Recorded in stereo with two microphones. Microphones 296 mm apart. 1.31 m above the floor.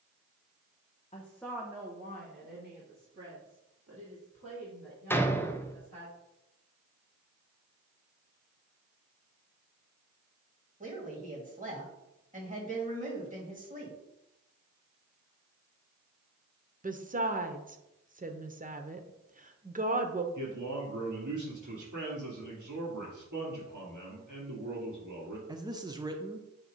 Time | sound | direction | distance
1.1 | a woman speaking | 25° left (ahead or behind) | 0.8 m
5.1 | a door slam | 5° left (ahead or behind) | 0.6 m
10.8 | a woman speaking | 25° right (ahead or behind) | 2.5 m
16.8 | a woman speaking | 25° right (ahead or behind) | 0.7 m
20.4 | a man speaking | 80° right | 3.5 m
25.5 | a man speaking | 15° right (ahead or behind) | 0.6 m